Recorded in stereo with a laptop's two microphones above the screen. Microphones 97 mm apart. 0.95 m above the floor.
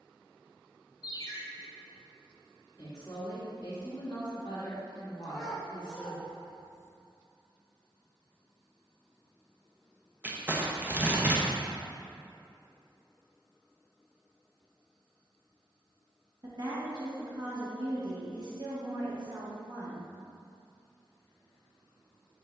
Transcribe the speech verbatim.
And slowly mixing the melted butter and water to the sugar. But that is just the cause of unity is still more itself one.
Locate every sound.
1.0 s a ringtone: 35° left (ahead or behind), 1.5 m
2.8 s a woman speaking: 35° left (ahead or behind), 1.9 m
5.2 s a child speaking: 5° left (ahead or behind), 1.1 m
10.2 s crumpling: 20° right (ahead or behind), 0.7 m
16.4 s a woman speaking: 45° right (ahead or behind), 1.3 m